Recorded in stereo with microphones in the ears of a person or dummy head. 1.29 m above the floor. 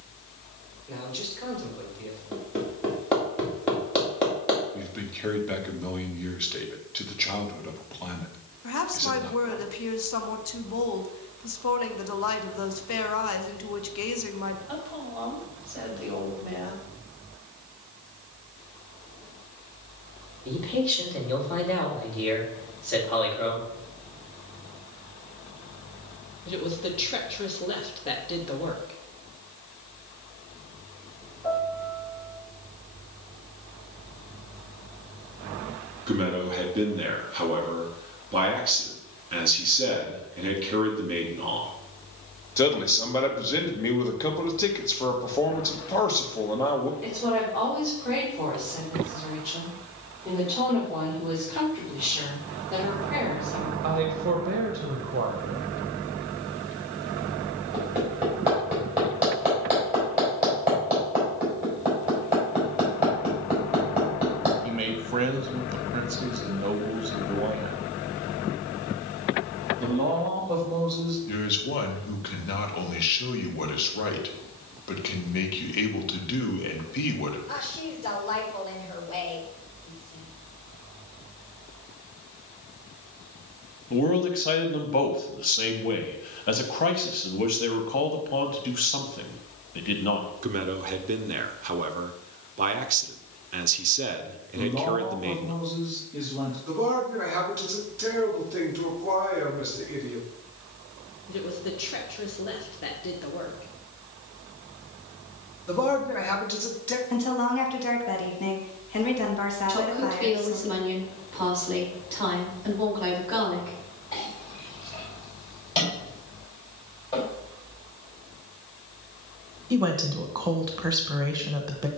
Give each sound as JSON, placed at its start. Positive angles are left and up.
{"t": 0.9, "sound": "a man speaking", "side_deg": 10, "distance_m": 3.5}
{"t": 2.3, "sound": "hammering", "side_deg": 10, "distance_m": 2.0}
{"t": 4.7, "sound": "a man speaking", "side_deg": 10, "distance_m": 1.3}
{"t": 8.6, "sound": "a woman speaking", "side_deg": 70, "distance_m": 1.0}
{"t": 14.7, "sound": "a woman speaking", "side_deg": -5, "distance_m": 4.0}
{"t": 20.4, "sound": "a man speaking", "side_deg": 10, "distance_m": 3.0}
{"t": 26.4, "sound": "a woman speaking", "side_deg": 30, "distance_m": 1.8}
{"t": 31.4, "sound": "a piano", "side_deg": 0, "distance_m": 4.0}
{"t": 36.1, "sound": "a man speaking", "side_deg": -25, "distance_m": 2.5}
{"t": 42.6, "sound": "a man speaking", "side_deg": 15, "distance_m": 1.2}
{"t": 47.0, "sound": "a woman speaking", "side_deg": 0, "distance_m": 3.5}
{"t": 53.8, "sound": "a man speaking", "side_deg": -45, "distance_m": 0.9}
{"t": 57.7, "sound": "hammering", "side_deg": -5, "distance_m": 4.0}
{"t": 64.6, "sound": "a man speaking", "side_deg": -35, "distance_m": 0.8}
{"t": 69.8, "sound": "a man speaking", "side_deg": -20, "distance_m": 1.8}
{"t": 71.3, "sound": "a man speaking", "side_deg": 55, "distance_m": 1.5}
{"t": 77.5, "sound": "a woman speaking", "side_deg": 25, "distance_m": 3.5}
{"t": 83.9, "sound": "a man speaking", "side_deg": 40, "distance_m": 1.3}
{"t": 90.4, "sound": "a man speaking", "side_deg": -35, "distance_m": 0.6}
{"t": 94.5, "sound": "a man speaking", "side_deg": 35, "distance_m": 2.5}
{"t": 96.7, "sound": "a man speaking", "side_deg": -15, "distance_m": 3.5}
{"t": 101.3, "sound": "a woman speaking", "side_deg": 55, "distance_m": 1.2}
{"t": 105.7, "sound": "a man speaking", "side_deg": 15, "distance_m": 1.9}
{"t": 107.1, "sound": "a woman speaking", "side_deg": 35, "distance_m": 2.0}
{"t": 109.7, "sound": "a woman speaking", "side_deg": -10, "distance_m": 4.5}
{"t": 114.1, "sound": "a clink", "side_deg": 25, "distance_m": 3.5}
{"t": 119.7, "sound": "a woman speaking", "side_deg": -20, "distance_m": 1.2}